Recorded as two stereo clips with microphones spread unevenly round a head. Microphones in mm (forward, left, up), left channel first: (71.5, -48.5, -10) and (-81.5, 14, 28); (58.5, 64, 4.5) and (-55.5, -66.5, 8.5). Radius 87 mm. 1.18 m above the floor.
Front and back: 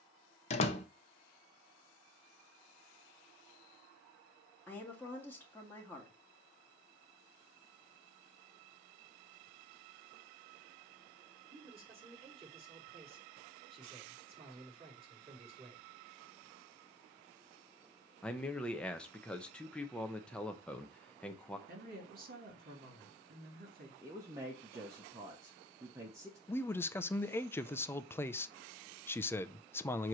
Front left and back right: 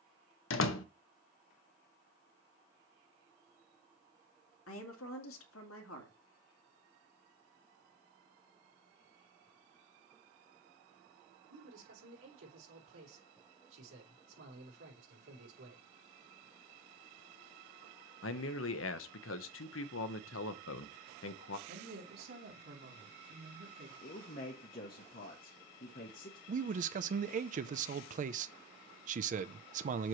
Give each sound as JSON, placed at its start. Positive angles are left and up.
{"t": 0.5, "sound": "a door slam", "azimuth_deg": 30, "distance_m": 0.8}
{"t": 4.7, "sound": "a woman speaking", "azimuth_deg": 55, "distance_m": 1.9}
{"t": 11.5, "sound": "a man speaking", "azimuth_deg": -145, "distance_m": 4.0}
{"t": 18.2, "sound": "a man speaking", "azimuth_deg": 60, "distance_m": 0.8}
{"t": 21.7, "sound": "a woman speaking", "azimuth_deg": -165, "distance_m": 3.0}
{"t": 24.0, "sound": "a man speaking", "azimuth_deg": 80, "distance_m": 1.2}
{"t": 26.5, "sound": "a man speaking", "azimuth_deg": -90, "distance_m": 0.5}